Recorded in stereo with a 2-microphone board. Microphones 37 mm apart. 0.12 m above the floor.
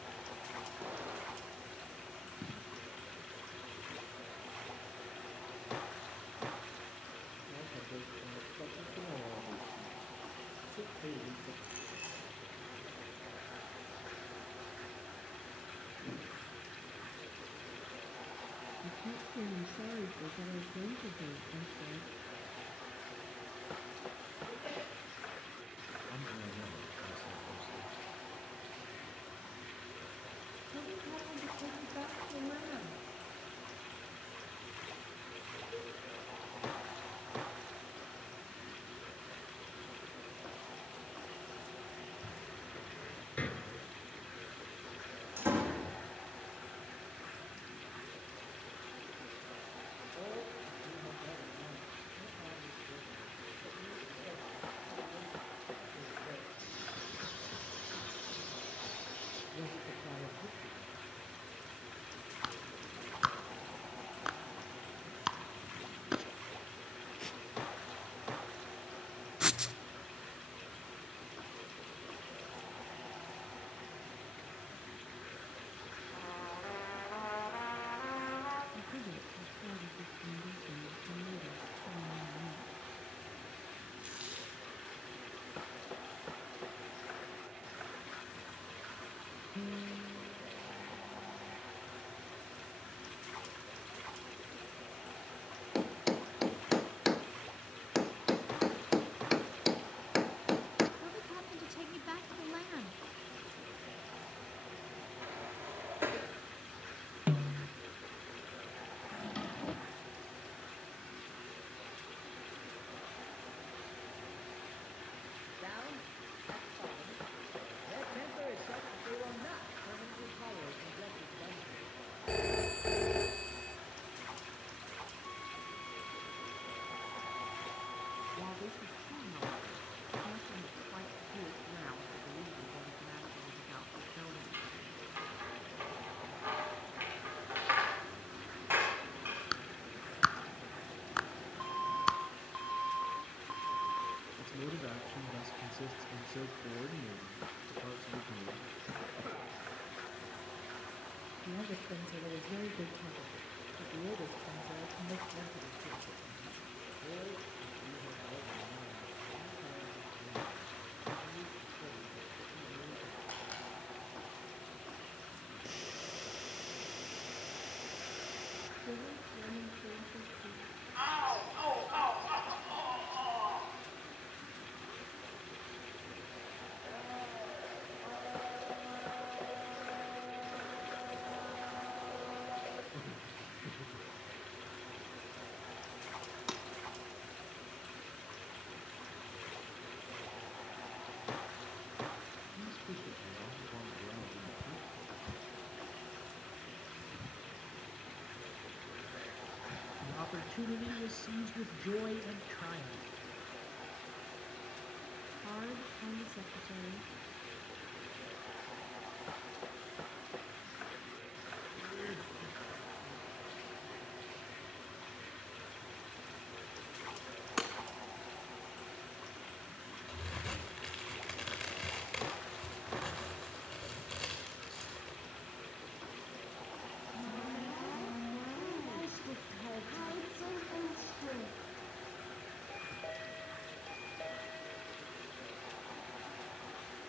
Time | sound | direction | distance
0.8 | an explosion | 55° right (ahead or behind) | 4 m
2.4 | an explosion | 30° left (ahead or behind) | 0.8 m
7.5 | a man speaking | 70° left (ahead or behind) | 3.5 m
11.6 | a clink | 50° right (ahead or behind) | 6.5 m
16.0 | a whoosh | 40° left (ahead or behind) | 6 m
18.8 | a woman speaking | 40° right (ahead or behind) | 1.5 m
24.5 | a sneeze | 25° left (ahead or behind) | 10 m
26.1 | a man speaking | 40° left (ahead or behind) | 4 m
30.7 | a woman speaking | 80° right | 7 m
35.7 | a cowbell | 5° left (ahead or behind) | 2.5 m
42.2 | a cupboard door | 40° left (ahead or behind) | 1.3 m
45.4 | a door slam | 75° right (ahead or behind) | 6 m
50.0 | a man speaking | 35° right (ahead or behind) | 5.5 m
56.5 | a bird | 55° left (ahead or behind) | 7 m
59.5 | a man speaking | 45° left (ahead or behind) | 2.5 m
62.4 | a clap | 15° right (ahead or behind) | 1.1 m
67.2 | tearing paper | 20° left (ahead or behind) | 1.4 m
69.4 | writing | 20° right (ahead or behind) | 0.5 m
76.1 | a trumpet | 85° left | 3.5 m
78.7 | a woman speaking | 25° left (ahead or behind) | 1.1 m
84.0 | a dropped coin | 35° right (ahead or behind) | 8 m
89.5 | a guitar | 5° right (ahead or behind) | 0.8 m
95.8 | a thud | centre (ahead or behind) | 0.9 m
101.0 | a woman speaking | 15° right (ahead or behind) | 1.1 m
105.2 | a sliding door | 85° right | 7 m
107.3 | a snare drum | 50° right (ahead or behind) | 0.7 m
109.1 | a drawer | 20° left (ahead or behind) | 1.2 m
115.6 | a man speaking | 45° right (ahead or behind) | 2 m
122.3 | a phone ringing | 30° left (ahead or behind) | 1.3 m
125.2 | a flute | 40° left (ahead or behind) | 1.3 m
128.3 | a woman speaking | 25° right (ahead or behind) | 1.4 m
134.5 | scissors | 80° right | 8 m
139.5 | a clap | 25° left (ahead or behind) | 0.9 m
141.6 | an alarm | 35° right (ahead or behind) | 3 m
144.4 | a man speaking | 25° left (ahead or behind) | 1.9 m
148.8 | a cough | 75° right (ahead or behind) | 4.5 m
151.4 | a woman speaking | 60° right (ahead or behind) | 2.5 m
156.9 | a man speaking | 65° left (ahead or behind) | 3 m
163.3 | a camera shutter | 45° left (ahead or behind) | 7 m
165.6 | boiling | centre (ahead or behind) | 1.9 m
168.8 | a woman speaking | 60° right (ahead or behind) | 4 m
170.9 | a shout | 55° right (ahead or behind) | 5.5 m
176.8 | a blender | 40° right (ahead or behind) | 3 m
182.9 | laughter | 15° left (ahead or behind) | 1.7 m
186.5 | breaking glass | 5° right (ahead or behind) | 1.8 m
192.4 | a man speaking | 10° left (ahead or behind) | 4 m
194.2 | whispering | 35° right (ahead or behind) | 1.5 m
200.0 | a man speaking | 25° left (ahead or behind) | 1.8 m
205.4 | a woman speaking | 30° right (ahead or behind) | 1.5 m
211.8 | laughter | 10° right (ahead or behind) | 2.5 m
217.6 | breaking glass | 5° right (ahead or behind) | 2.5 m
220.1 | a crack | 15° left (ahead or behind) | 6 m
226.9 | a cupboard door | 75° left (ahead or behind) | 3 m
232.7 | a chime | 25° left (ahead or behind) | 9.5 m